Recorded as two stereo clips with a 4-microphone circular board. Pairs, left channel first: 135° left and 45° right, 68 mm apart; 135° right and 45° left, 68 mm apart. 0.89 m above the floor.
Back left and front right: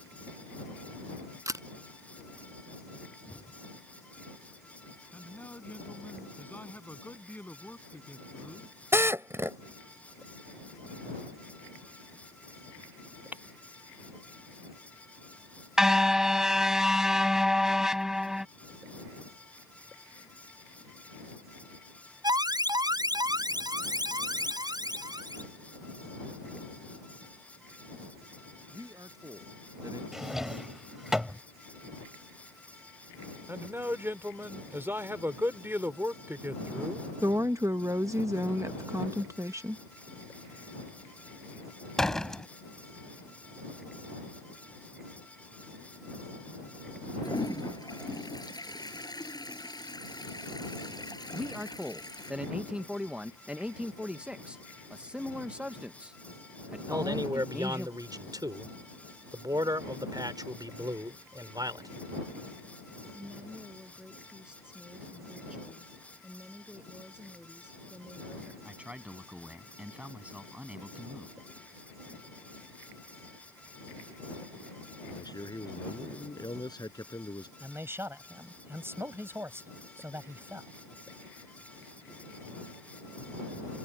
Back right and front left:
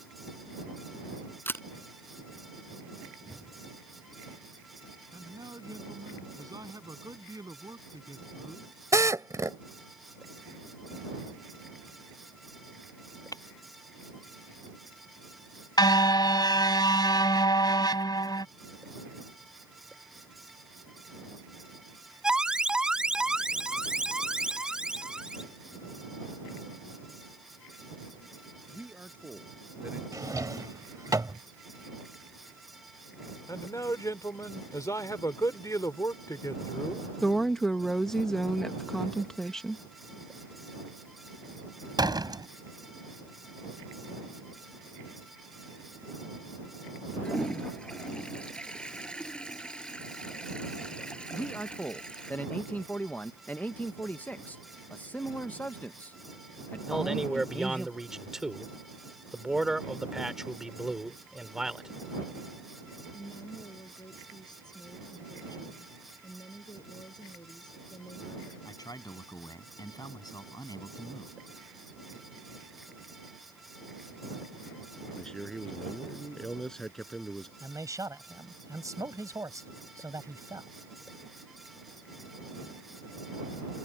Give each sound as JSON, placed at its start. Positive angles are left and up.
{"t": 1.5, "sound": "a camera shutter", "azimuth_deg": -75}
{"t": 3.3, "sound": "an explosion", "azimuth_deg": 140}
{"t": 5.1, "sound": "a man speaking", "azimuth_deg": 75}
{"t": 8.9, "sound": "a drill", "azimuth_deg": 5}
{"t": 13.3, "sound": "breaking glass", "azimuth_deg": -105}
{"t": 15.8, "sound": "a car horn", "azimuth_deg": -125}
{"t": 22.2, "sound": "an alarm", "azimuth_deg": -35}
{"t": 28.7, "sound": "a man speaking", "azimuth_deg": -20}
{"t": 30.1, "sound": "a drawer", "azimuth_deg": 40}
{"t": 33.5, "sound": "a man speaking", "azimuth_deg": -100}
{"t": 37.2, "sound": "a woman speaking", "azimuth_deg": -55}
{"t": 42.0, "sound": "a door slam", "azimuth_deg": 55}
{"t": 47.2, "sound": "a toilet flushing", "azimuth_deg": 150}
{"t": 51.3, "sound": "a man speaking", "azimuth_deg": -100}
{"t": 56.9, "sound": "a man speaking", "azimuth_deg": -35}
{"t": 63.1, "sound": "a woman speaking", "azimuth_deg": -120}
{"t": 68.6, "sound": "a man speaking", "azimuth_deg": -115}
{"t": 75.1, "sound": "a man speaking", "azimuth_deg": 145}
{"t": 77.6, "sound": "a man speaking", "azimuth_deg": 10}